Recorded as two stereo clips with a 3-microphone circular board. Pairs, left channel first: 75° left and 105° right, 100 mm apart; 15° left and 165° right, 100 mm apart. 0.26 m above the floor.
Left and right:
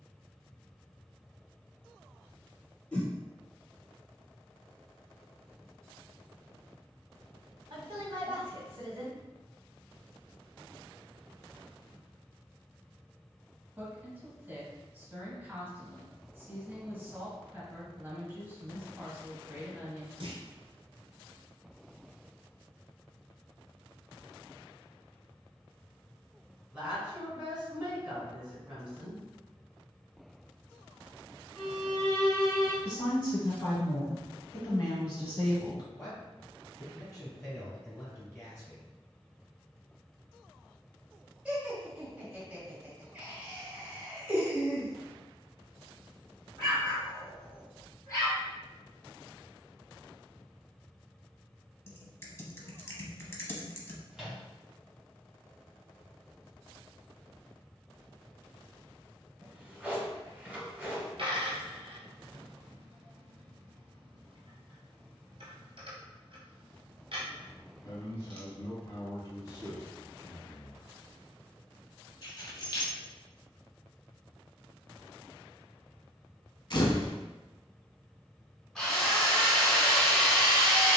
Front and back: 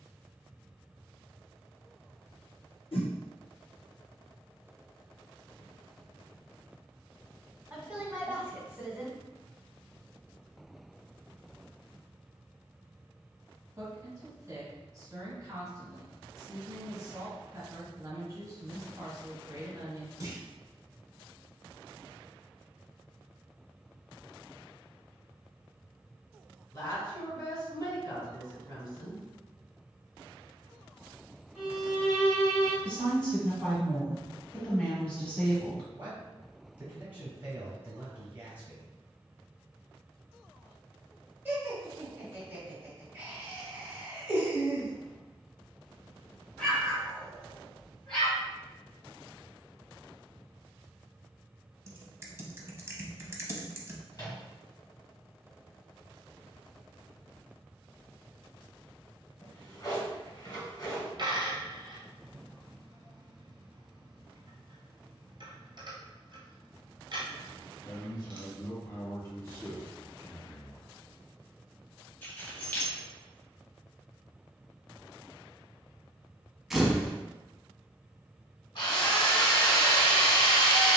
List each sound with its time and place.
2.9 s a whoosh: 5° right, 1.0 m
7.7 s a woman speaking: 95° right, 1.8 m
13.8 s a woman speaking: 160° right, 1.2 m
20.2 s a clunk: 115° right, 0.7 m
26.7 s a woman speaking: 35° right, 1.9 m
31.6 s a violin: 90° right, 1.9 m
32.9 s a woman speaking: 85° left, 1.4 m
35.9 s a man speaking: 135° left, 1.4 m
41.5 s laughter: 155° right, 0.9 m
46.6 s an explosion: 90° left, 1.8 m
51.9 s typing on a keyboard: 135° left, 0.5 m
54.1 s a microwave: 25° right, 1.9 m
59.4 s a drawer: 30° right, 1.6 m
61.2 s a dropped coin: 125° right, 0.9 m
67.8 s a man speaking: 40° left, 1.9 m
72.2 s keys jangling: 75° left, 0.9 m
76.7 s a camera shutter: 105° left, 0.6 m
78.8 s a drill: 15° right, 1.4 m